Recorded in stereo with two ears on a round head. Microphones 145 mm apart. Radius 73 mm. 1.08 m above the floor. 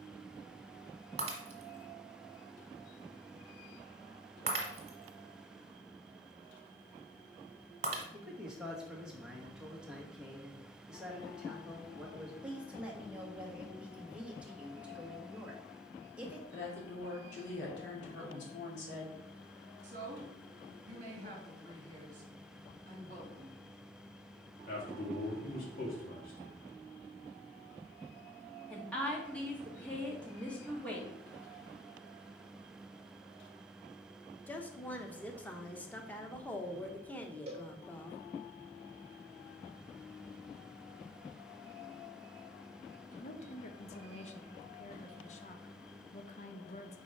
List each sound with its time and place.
1.2 s breaking glass: 40° right (ahead or behind), 1.3 m
8.1 s a man speaking: 5° right (ahead or behind), 1.6 m
12.4 s a woman speaking: 10° right (ahead or behind), 1.4 m
16.5 s a woman speaking: 85° left, 2.5 m
19.8 s a woman speaking: 45° right (ahead or behind), 2 m
24.7 s a man speaking: 55° left (ahead or behind), 2.5 m
28.7 s a woman speaking: 5° left (ahead or behind), 1.7 m
34.5 s a woman speaking: 10° left (ahead or behind), 0.9 m
37.5 s a cowbell: 40° right (ahead or behind), 1.4 m
43.2 s a woman speaking: 40° left (ahead or behind), 0.8 m